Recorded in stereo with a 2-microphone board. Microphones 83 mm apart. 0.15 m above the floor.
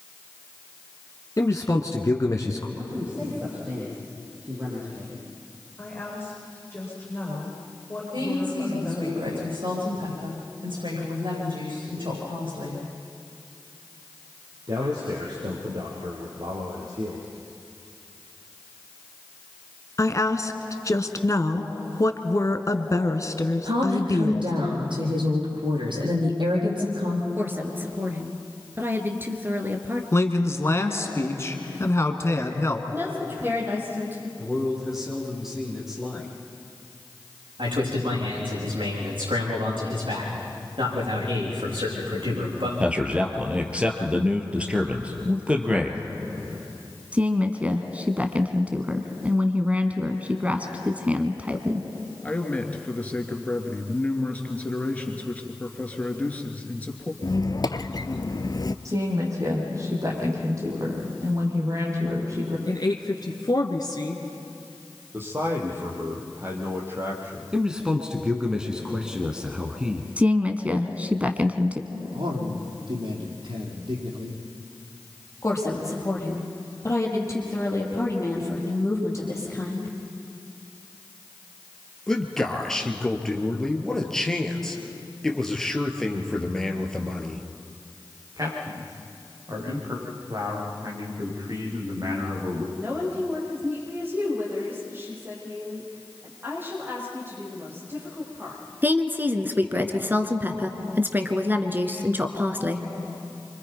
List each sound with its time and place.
1.4 s a man speaking: 40° left (ahead or behind), 1.8 m
2.8 s a man speaking: 15° right (ahead or behind), 6.5 m
5.8 s a woman speaking: 25° left (ahead or behind), 9.5 m
8.1 s a woman speaking: 80° right, 9.5 m
14.7 s a man speaking: 65° right (ahead or behind), 4 m
20.0 s a woman speaking: 40° left (ahead or behind), 1.5 m
23.6 s a woman speaking: 75° right (ahead or behind), 7.5 m
27.3 s a woman speaking: 25° right (ahead or behind), 2.5 m
30.1 s a man speaking: 35° left (ahead or behind), 1.8 m
32.9 s a woman speaking: 25° right (ahead or behind), 5.5 m
34.4 s a man speaking: 5° right (ahead or behind), 8 m
37.6 s a man speaking: 80° right, 9 m
42.8 s a man speaking: 15° right (ahead or behind), 2.5 m
47.1 s a woman speaking: 15° right (ahead or behind), 1.2 m
52.2 s a man speaking: 15° left (ahead or behind), 3 m
57.2 s a squeak: 55° left (ahead or behind), 0.7 m
58.9 s a woman speaking: 40° right (ahead or behind), 7 m
62.7 s a woman speaking: 55° left (ahead or behind), 1.6 m
65.1 s a man speaking: 25° right (ahead or behind), 4 m
67.5 s a man speaking: 10° right (ahead or behind), 1.8 m
70.2 s a woman speaking: 15° right (ahead or behind), 1.2 m
71.9 s a man speaking: 75° right (ahead or behind), 5 m
75.4 s a woman speaking: 35° left (ahead or behind), 5 m
82.1 s a man speaking: 5° left (ahead or behind), 2.5 m
88.4 s a man speaking: 50° right (ahead or behind), 7.5 m
92.8 s a woman speaking: 25° right (ahead or behind), 7.5 m
98.8 s a woman speaking: 25° right (ahead or behind), 1.6 m